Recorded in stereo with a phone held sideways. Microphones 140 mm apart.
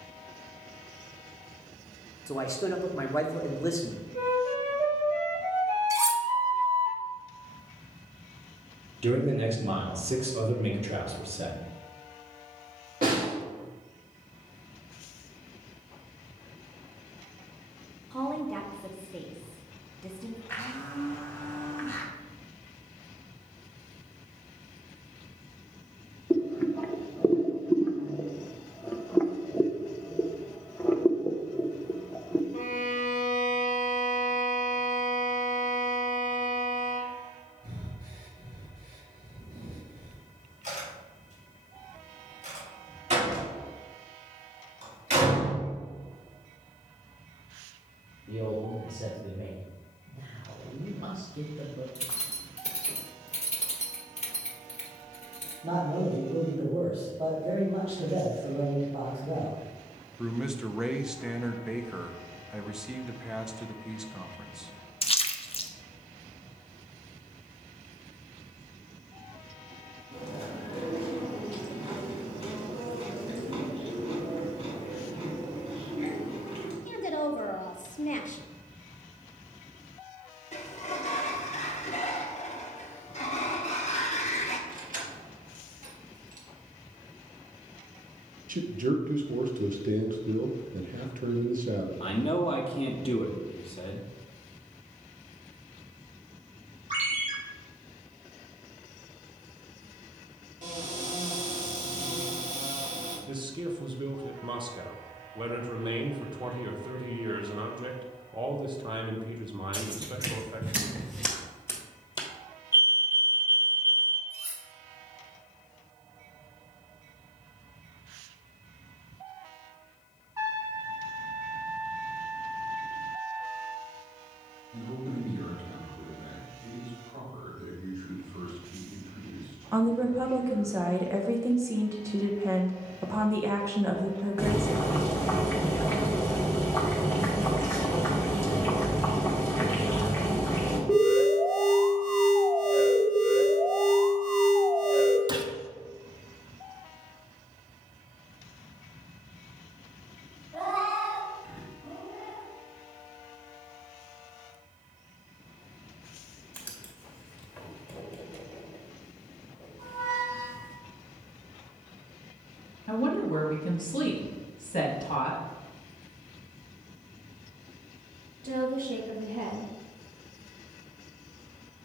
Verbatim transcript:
So I stood up with my right foot and listened. During the next mile, six other mink traps were set. Hauling depths of space, distance. The old woman said to the maid, "Now you must get the book." Not knowing it will be the worst, but very much the better for learning Bob's well. Through Mister Ray Stannard Baker, I received a pass to the peace conference. Smash it. Chip jerked his horse to a standstill and half turned in the saddle. "I know I can't do it," he said. This skiff was built at Moscow. Where it remained for twenty or thirty years an object, all this time in Peter's mind of special affection. On the Republican side, everything seemed to depend upon the action of the Progressive. "I wonder where we can sleep," said Tot. Still the shake of the head.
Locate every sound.
2.3 s a man speaking: 20° left (ahead or behind), 1.0 m
4.1 s a flute: 60° right (ahead or behind), 2 m
5.9 s cutlery clinking: 20° right (ahead or behind), 0.7 m
9.0 s a man speaking: 50° right (ahead or behind), 1.3 m
13.0 s a snare drum: 75° right (ahead or behind), 2.5 m
18.1 s a woman speaking: centre (ahead or behind), 0.8 m
20.5 s a blender: 15° left (ahead or behind), 1.1 m
26.3 s boiling: 10° left (ahead or behind), 0.6 m
32.5 s a violin: 65° left (ahead or behind), 0.7 m
37.6 s breathing: 80° right, 2.5 m
39.4 s a camera shutter: 65° right (ahead or behind), 3.5 m
43.1 s a door slam: 55° right (ahead or behind), 2.5 m
48.3 s a man speaking: 75° right (ahead or behind), 1.4 m
52.0 s keys jangling: 50° left (ahead or behind), 1.2 m
55.6 s a man speaking: 45° right (ahead or behind), 2.5 m
60.2 s a man speaking: 5° right (ahead or behind), 0.7 m
65.0 s a splash: 45° left (ahead or behind), 0.5 m
70.1 s chewing: 45° right (ahead or behind), 2.5 m
76.8 s a woman speaking: 65° left (ahead or behind), 0.8 m
80.5 s a sliding door: 55° left (ahead or behind), 0.9 m
84.7 s keys jangling: 70° right (ahead or behind), 1.6 m
88.5 s a man speaking: 75° right (ahead or behind), 0.8 m
92.0 s a man speaking: 45° left (ahead or behind), 1.0 m
96.9 s a ringtone: 60° right (ahead or behind), 2 m
100.6 s a cupboard door: 65° right (ahead or behind), 3 m
103.3 s a man speaking: 35° right (ahead or behind), 1.0 m
109.7 s footsteps: 35° right (ahead or behind), 1.8 m; by 112.3 s 35° left (ahead or behind), 1.6 m
112.7 s a fire alarm: 20° left (ahead or behind), 1.7 m
114.3 s cutlery clinking: 50° right (ahead or behind), 1.7 m
120.4 s a trumpet: 25° right (ahead or behind), 1.2 m
124.7 s a man speaking: 75° right (ahead or behind), 3.5 m
129.7 s a woman speaking: 20° right (ahead or behind), 1.1 m
134.4 s boiling: 20° left (ahead or behind), 1.4 m
140.9 s an alarm: centre (ahead or behind), 1.0 m
145.3 s a gunshot: 30° right (ahead or behind), 0.6 m
150.5 s a cat meowing: 5° right (ahead or behind), 1.7 m
156.5 s writing: 15° left (ahead or behind), 1.9 m
159.8 s a squeak: 65° right (ahead or behind), 2 m
162.9 s a woman speaking: 65° left (ahead or behind), 1.2 m
168.4 s a woman speaking: 80° right, 1.4 m